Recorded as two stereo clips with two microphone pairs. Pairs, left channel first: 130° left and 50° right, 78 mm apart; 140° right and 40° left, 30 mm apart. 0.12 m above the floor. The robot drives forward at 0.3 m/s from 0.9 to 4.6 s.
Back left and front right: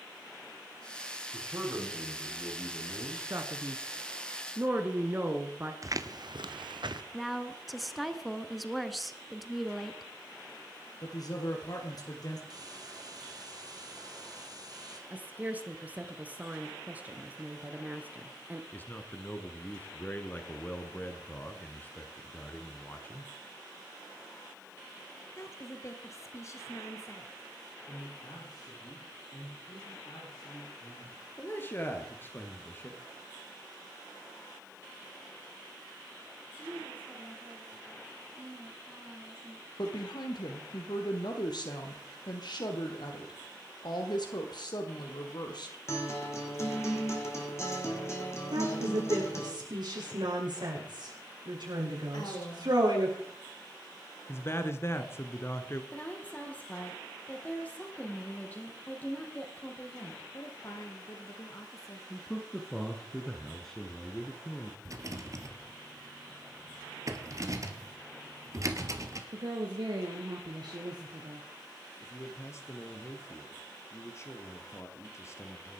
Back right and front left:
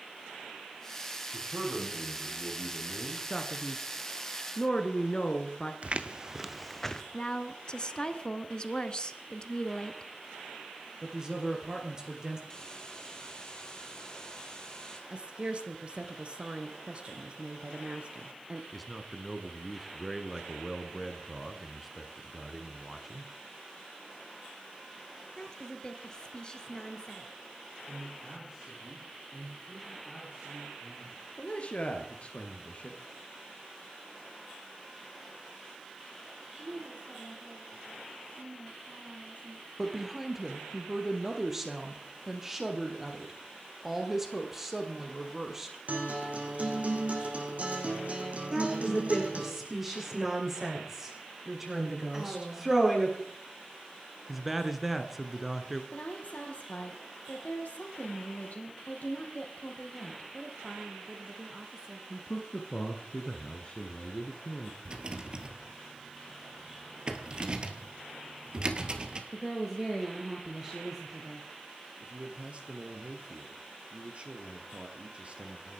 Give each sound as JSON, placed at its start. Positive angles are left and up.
{"t": 1.3, "sound": "a man speaking", "azimuth_deg": 5, "distance_m": 7.0}
{"t": 3.3, "sound": "a man speaking", "azimuth_deg": -70, "distance_m": 1.4}
{"t": 5.8, "sound": "footsteps", "azimuth_deg": -10, "distance_m": 1.3}
{"t": 7.1, "sound": "a woman speaking", "azimuth_deg": -140, "distance_m": 1.1}
{"t": 11.0, "sound": "a man speaking", "azimuth_deg": 105, "distance_m": 3.0}
{"t": 12.5, "sound": "a hiss", "azimuth_deg": -80, "distance_m": 2.5}
{"t": 15.1, "sound": "a woman speaking", "azimuth_deg": 10, "distance_m": 1.6}
{"t": 18.7, "sound": "a man speaking", "azimuth_deg": 125, "distance_m": 1.5}
{"t": 25.4, "sound": "a woman speaking", "azimuth_deg": 165, "distance_m": 2.5}
{"t": 27.9, "sound": "a man speaking", "azimuth_deg": 95, "distance_m": 7.5}
{"t": 31.4, "sound": "a man speaking", "azimuth_deg": -175, "distance_m": 2.5}
{"t": 36.5, "sound": "a woman speaking", "azimuth_deg": 20, "distance_m": 5.5}
{"t": 39.8, "sound": "a woman speaking", "azimuth_deg": 120, "distance_m": 3.0}
{"t": 45.9, "sound": "a guitar", "azimuth_deg": 75, "distance_m": 3.5}
{"t": 48.5, "sound": "a woman speaking", "azimuth_deg": -40, "distance_m": 7.5}
{"t": 52.1, "sound": "a woman speaking", "azimuth_deg": 110, "distance_m": 7.5}
{"t": 54.3, "sound": "a man speaking", "azimuth_deg": 115, "distance_m": 1.5}
{"t": 55.9, "sound": "a woman speaking", "azimuth_deg": -165, "distance_m": 4.0}
{"t": 60.3, "sound": "a woman speaking", "azimuth_deg": 95, "distance_m": 2.0}
{"t": 62.1, "sound": "a man speaking", "azimuth_deg": -150, "distance_m": 1.8}
{"t": 64.8, "sound": "a rattle", "azimuth_deg": -15, "distance_m": 1.7}
{"t": 69.3, "sound": "a woman speaking", "azimuth_deg": -40, "distance_m": 2.5}
{"t": 72.0, "sound": "a man speaking", "azimuth_deg": 80, "distance_m": 2.5}